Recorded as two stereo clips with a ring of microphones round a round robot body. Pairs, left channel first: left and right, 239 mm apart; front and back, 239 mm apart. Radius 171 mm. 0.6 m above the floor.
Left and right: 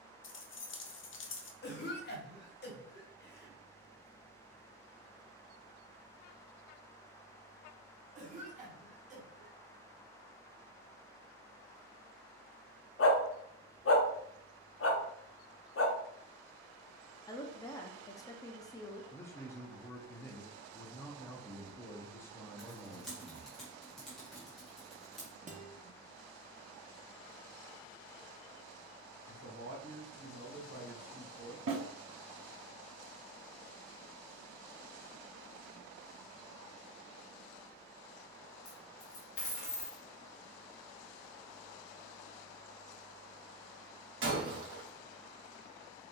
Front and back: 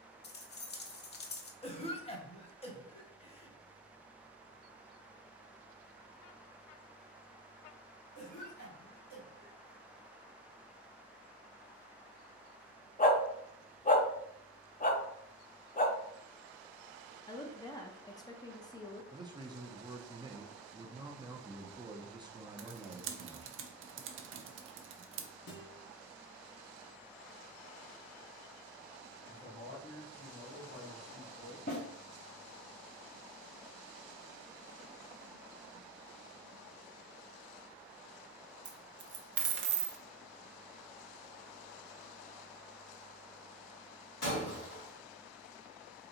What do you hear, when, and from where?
0.2 s keys jangling: 50° left, 0.8 m
1.6 s a cough: 60° left, 1.3 m
8.2 s a cough: 35° right, 2 m
13.0 s a dog barking: 60° left, 0.9 m
17.3 s a woman speaking: 45° left, 0.6 m
19.1 s a man speaking: 150° left, 0.6 m
22.6 s typing on a keyboard: straight behind, 0.5 m
25.5 s a guitar: 35° right, 0.9 m
29.3 s a man speaking: 65° right, 1.5 m
31.7 s a snare drum: 60° right, 1.2 m
38.6 s a dropped coin: 145° left, 0.6 m
44.2 s breaking glass: 55° right, 2 m